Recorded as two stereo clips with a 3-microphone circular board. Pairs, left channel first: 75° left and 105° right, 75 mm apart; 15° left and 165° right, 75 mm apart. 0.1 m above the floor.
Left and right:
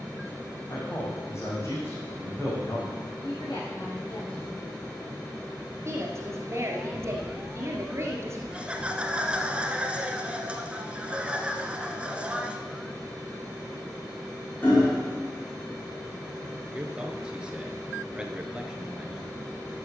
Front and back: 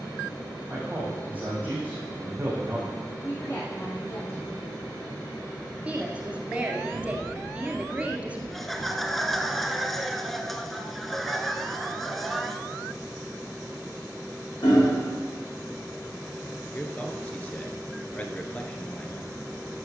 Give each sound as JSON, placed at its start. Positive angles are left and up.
{"t": 0.7, "sound": "a man speaking", "azimuth_deg": 125, "distance_m": 6.0}
{"t": 3.2, "sound": "a woman speaking", "azimuth_deg": 65, "distance_m": 3.0}
{"t": 5.8, "sound": "a woman speaking", "azimuth_deg": -105, "distance_m": 1.9}
{"t": 8.5, "sound": "laughter", "azimuth_deg": -70, "distance_m": 1.1}
{"t": 14.6, "sound": "hammering", "azimuth_deg": 10, "distance_m": 6.0}
{"t": 16.7, "sound": "a man speaking", "azimuth_deg": -40, "distance_m": 1.3}